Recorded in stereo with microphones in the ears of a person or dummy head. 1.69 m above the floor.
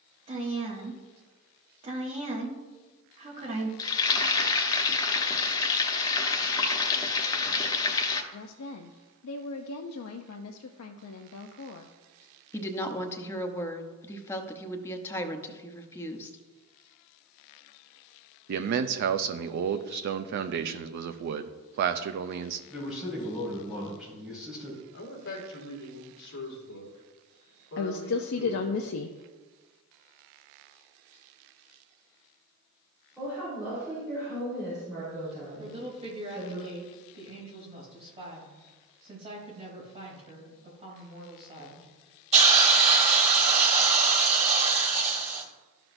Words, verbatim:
Diane. Diane. How could I... Just then, they were again joined by Mister Franklin and Belcour. He did not want to hear a word, but he felt that he would be a tyrant if he refused. The immense house on the old stone foundations was of wood, plastered only in... They were sitting alone at lunch, and the assistant... I went back to reading Sir's book. I was still seated on Missy. Oh, how lovely your home is, Margot darling. The little figure at the gate, the angels must have spied, since I could never find her upon the mortal side.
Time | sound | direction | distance
0.3 | a woman speaking | 35° right (ahead or behind) | 2.0 m
3.8 | frying | 20° left (ahead or behind) | 0.9 m
8.3 | a woman speaking | 85° left | 0.5 m
12.5 | a woman speaking | 15° left (ahead or behind) | 0.8 m
18.5 | a man speaking | 55° right (ahead or behind) | 0.5 m
22.7 | a man speaking | centre (ahead or behind) | 4 m
24.9 | a man speaking | 75° left (ahead or behind) | 2 m
27.8 | a woman speaking | 70° left (ahead or behind) | 0.5 m
33.2 | a woman speaking | centre (ahead or behind) | 4 m
35.6 | a woman speaking | 30° right (ahead or behind) | 3 m
42.3 | a hiss | 30° right (ahead or behind) | 2.0 m